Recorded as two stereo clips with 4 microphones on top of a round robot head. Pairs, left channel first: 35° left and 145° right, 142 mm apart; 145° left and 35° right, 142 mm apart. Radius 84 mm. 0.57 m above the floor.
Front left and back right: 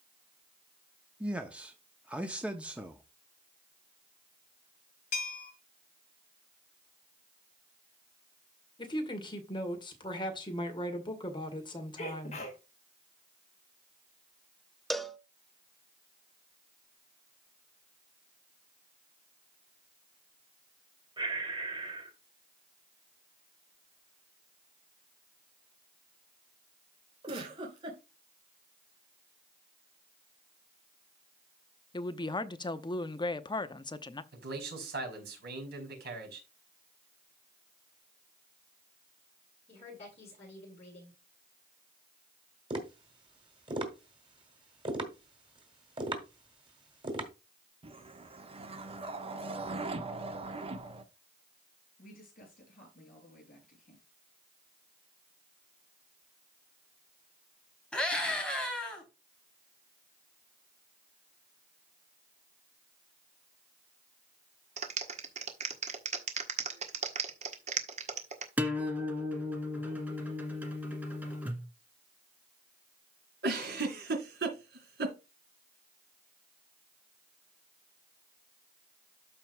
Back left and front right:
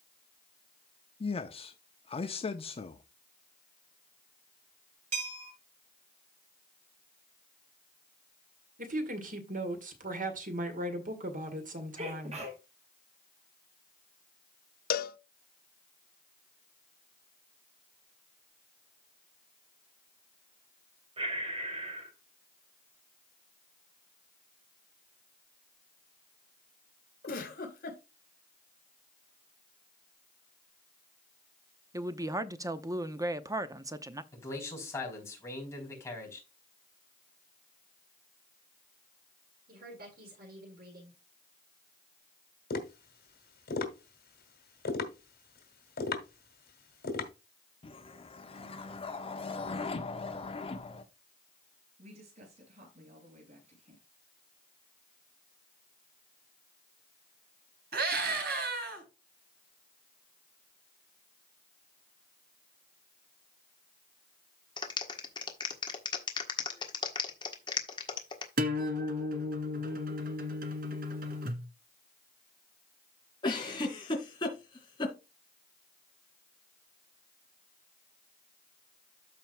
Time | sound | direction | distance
1.2 | a man speaking | 140° left | 0.9 m
5.1 | a bell | 5° left | 5 m
8.8 | a woman speaking | 20° right | 2 m
12.0 | a sneeze | straight ahead | 2.5 m
14.9 | a cowbell | 125° left | 0.5 m
21.2 | breathing | 85° right | 3 m
27.2 | a giggle | 165° left | 4 m
31.9 | a woman speaking | 10° left | 0.7 m
34.3 | a man speaking | 145° right | 5 m
39.7 | a woman speaking | 15° right | 7 m
42.7 | tapping | 160° left | 2 m
47.8 | a whoosh | straight behind | 1.3 m
52.0 | a woman speaking | 5° left | 7 m
57.9 | a scream | 50° right | 3.5 m
64.8 | a clap | 165° right | 1.5 m
68.6 | a guitar | 65° right | 1.7 m
73.4 | a giggle | 155° right | 3 m